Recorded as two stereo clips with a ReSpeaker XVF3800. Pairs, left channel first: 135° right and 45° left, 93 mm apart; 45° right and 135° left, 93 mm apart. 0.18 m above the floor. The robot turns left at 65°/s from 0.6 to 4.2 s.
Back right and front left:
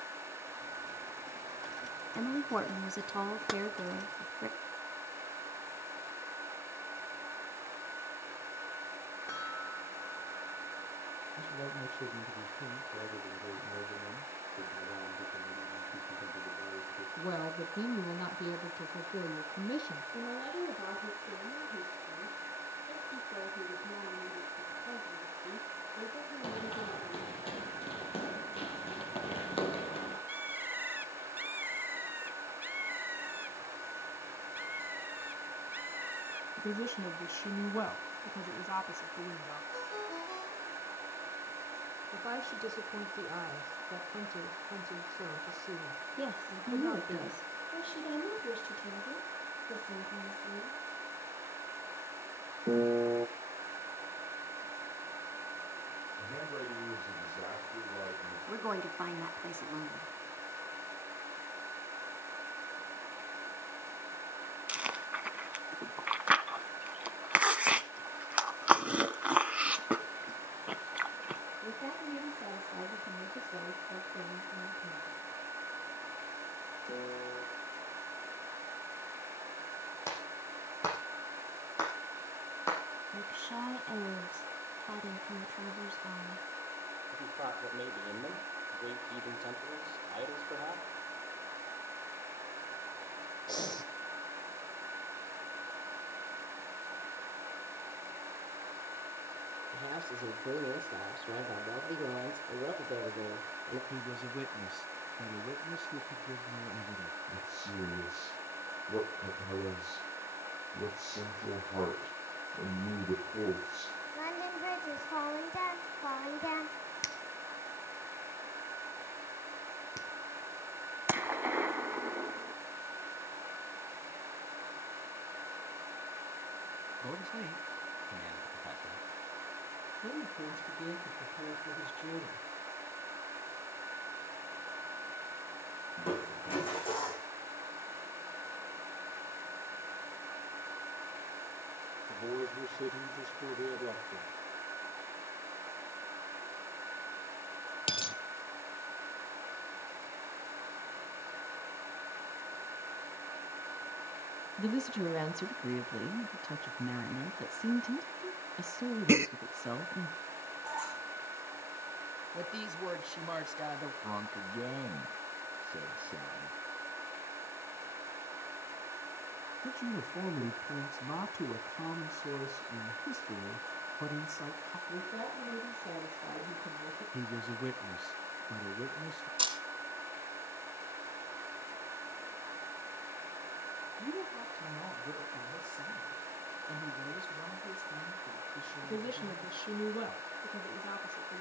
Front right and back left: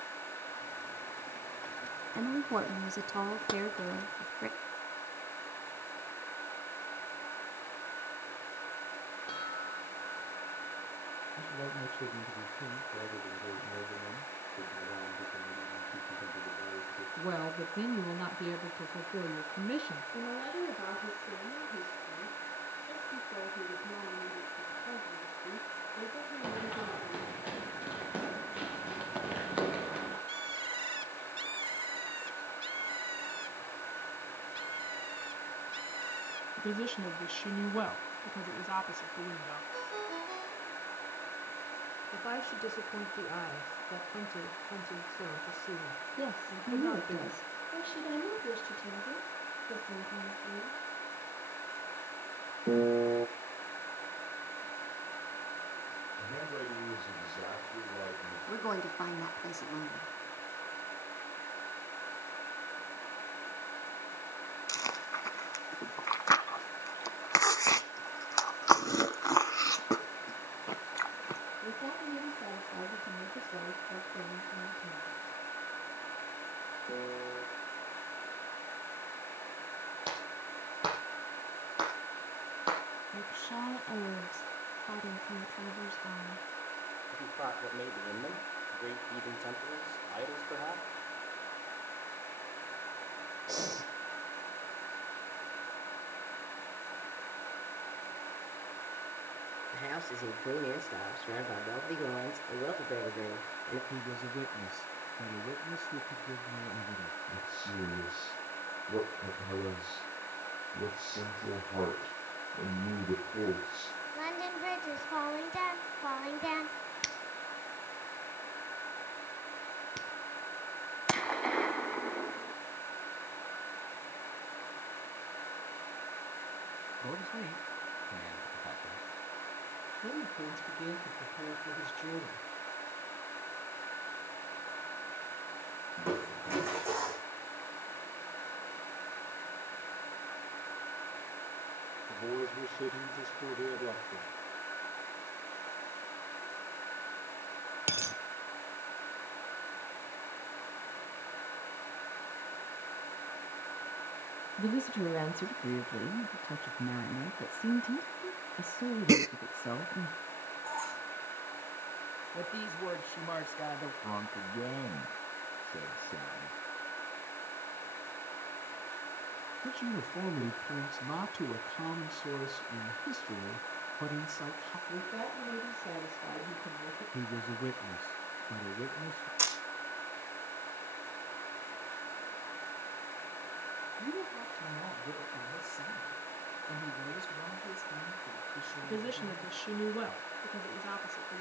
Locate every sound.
2.1 s a woman speaking: straight behind, 1.3 m; by 4.5 s 45° left, 1.3 m
3.5 s tapping: 45° right, 0.9 m; by 3.6 s 50° right, 0.9 m
9.3 s a chime: 70° right, 3 m
11.4 s a man speaking: 120° right, 5 m
17.2 s a woman speaking: 150° right, 2.0 m
20.1 s a woman speaking: 125° right, 3.5 m
26.4 s running footsteps: 150° right, 1.7 m
30.3 s a bird: 115° left, 0.6 m
36.6 s a woman speaking: 115° right, 1.3 m
39.7 s a ringtone: 170° left, 3.5 m
42.1 s a woman speaking: 5° left, 2 m
46.2 s a woman speaking: 120° left, 2.5 m
47.7 s a woman speaking: 155° right, 5 m
52.7 s a piano: 95° left, 1.0 m
56.2 s a man speaking: 160° left, 8.5 m
58.5 s a woman speaking: 10° right, 2 m
64.7 s chewing: 25° right, 0.7 m
71.6 s a woman speaking: 160° left, 4 m
76.9 s a piano: 140° right, 5 m
80.1 s a clap: 165° left, 6.5 m
83.1 s a woman speaking: 15° right, 1.1 m
87.1 s a man speaking: 75° left, 5.5 m
93.5 s breathing: straight behind, 1.8 m
99.7 s a man speaking: 45° left, 2.5 m
103.9 s a man speaking: 130° left, 1.2 m
107.3 s a man speaking: 165° left, 10 m
114.2 s singing: 140° right, 1.2 m
117.0 s a finger snap: 130° right, 1.5 m
121.1 s a gunshot: 25° left, 0.7 m
127.0 s a man speaking: 105° left, 1.0 m
130.0 s a woman speaking: 135° right, 4 m
136.0 s crushing: 160° right, 7 m
142.1 s a man speaking: 85° left, 4.5 m
147.9 s a dropped coin: 160° right, 0.6 m
154.6 s a woman speaking: 65° right, 1.1 m
159.1 s a gasp: 95° left, 0.5 m
160.6 s a squeak: 130° left, 7.5 m
162.3 s a woman speaking: 25° right, 1.2 m
164.0 s a man speaking: 5° right, 1.0 m
169.6 s a man speaking: 145° right, 1.8 m
174.9 s a woman speaking: 145° right, 6 m
177.1 s a man speaking: 30° right, 1.1 m
179.4 s a camera shutter: 70° left, 2 m
184.0 s a woman speaking: 145° left, 6 m
188.8 s a woman speaking: 135° right, 2.5 m